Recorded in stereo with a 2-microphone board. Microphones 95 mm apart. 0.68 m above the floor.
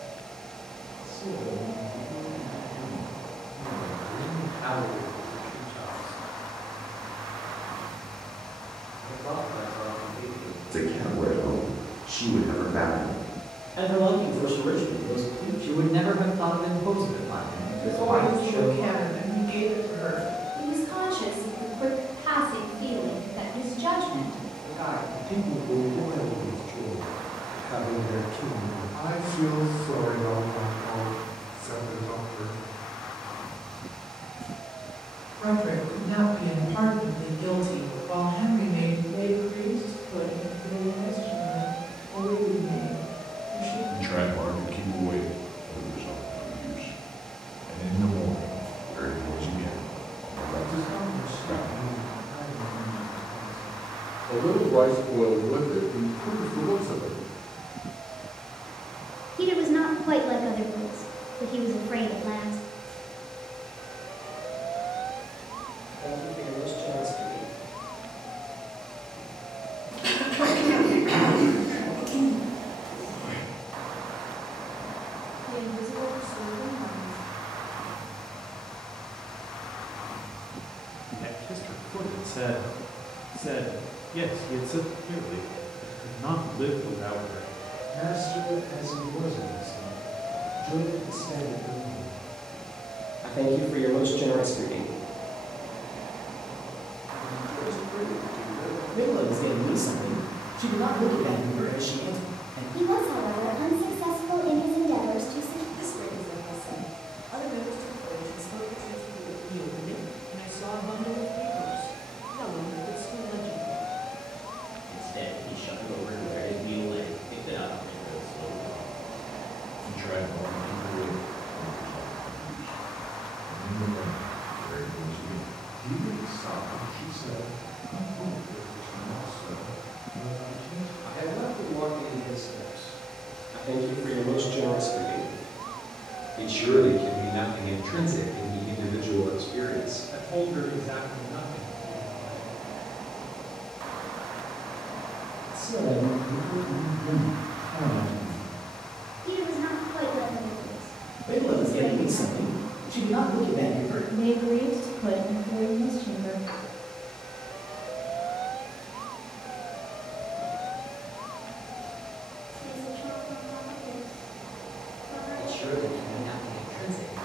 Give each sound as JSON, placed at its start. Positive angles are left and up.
{"t": 1.0, "sound": "a man speaking", "side_deg": 55, "distance_m": 2.0}
{"t": 4.0, "sound": "a man speaking", "side_deg": 55, "distance_m": 1.9}
{"t": 9.0, "sound": "a man speaking", "side_deg": 15, "distance_m": 1.5}
{"t": 10.7, "sound": "a man speaking", "side_deg": 5, "distance_m": 0.8}
{"t": 13.8, "sound": "a man speaking", "side_deg": 40, "distance_m": 1.5}
{"t": 15.6, "sound": "a man speaking", "side_deg": -25, "distance_m": 0.7}
{"t": 17.7, "sound": "a woman speaking", "side_deg": 25, "distance_m": 1.1}
{"t": 20.6, "sound": "a woman speaking", "side_deg": -45, "distance_m": 1.4}
{"t": 25.1, "sound": "a man speaking", "side_deg": 0, "distance_m": 1.0}
{"t": 28.9, "sound": "a man speaking", "side_deg": 55, "distance_m": 1.4}
{"t": 35.4, "sound": "a woman speaking", "side_deg": 30, "distance_m": 1.6}
{"t": 39.0, "sound": "a woman speaking", "side_deg": 40, "distance_m": 1.5}
{"t": 43.9, "sound": "a man speaking", "side_deg": 10, "distance_m": 0.7}
{"t": 50.6, "sound": "a man speaking", "side_deg": 15, "distance_m": 1.7}
{"t": 54.3, "sound": "a man speaking", "side_deg": 15, "distance_m": 1.0}
{"t": 59.4, "sound": "a woman speaking", "side_deg": -5, "distance_m": 0.5}
{"t": 65.9, "sound": "a man speaking", "side_deg": 50, "distance_m": 1.9}
{"t": 69.9, "sound": "throat clearing", "side_deg": 5, "distance_m": 1.0}
{"t": 75.5, "sound": "a woman speaking", "side_deg": -35, "distance_m": 0.7}
{"t": 81.1, "sound": "a man speaking", "side_deg": 15, "distance_m": 0.5}
{"t": 87.9, "sound": "a man speaking", "side_deg": 35, "distance_m": 1.8}
{"t": 93.2, "sound": "a man speaking", "side_deg": 20, "distance_m": 0.5}
{"t": 97.2, "sound": "a man speaking", "side_deg": 0, "distance_m": 1.0}
{"t": 98.9, "sound": "a man speaking", "side_deg": -35, "distance_m": 0.8}
{"t": 102.7, "sound": "a woman speaking", "side_deg": -55, "distance_m": 0.9}
{"t": 105.7, "sound": "a woman speaking", "side_deg": -30, "distance_m": 0.8}
{"t": 109.5, "sound": "a woman speaking", "side_deg": 20, "distance_m": 0.6}
{"t": 114.9, "sound": "a man speaking", "side_deg": 35, "distance_m": 0.7}
{"t": 119.8, "sound": "a man speaking", "side_deg": 15, "distance_m": 1.6}
{"t": 125.8, "sound": "a man speaking", "side_deg": 0, "distance_m": 1.4}
{"t": 131.1, "sound": "a man speaking", "side_deg": 40, "distance_m": 1.3}
{"t": 133.5, "sound": "a man speaking", "side_deg": 0, "distance_m": 0.7}
{"t": 136.4, "sound": "a man speaking", "side_deg": 60, "distance_m": 1.1}
{"t": 140.1, "sound": "a man speaking", "side_deg": 5, "distance_m": 1.0}
{"t": 145.5, "sound": "a man speaking", "side_deg": -55, "distance_m": 1.3}
{"t": 149.2, "sound": "a woman speaking", "side_deg": -30, "distance_m": 1.1}
{"t": 151.3, "sound": "a man speaking", "side_deg": 35, "distance_m": 1.6}
{"t": 154.1, "sound": "a woman speaking", "side_deg": 5, "distance_m": 0.6}
{"t": 156.5, "sound": "a piano", "side_deg": 50, "distance_m": 0.9}
{"t": 162.6, "sound": "a woman speaking", "side_deg": 70, "distance_m": 1.8}
{"t": 165.4, "sound": "a man speaking", "side_deg": 15, "distance_m": 1.8}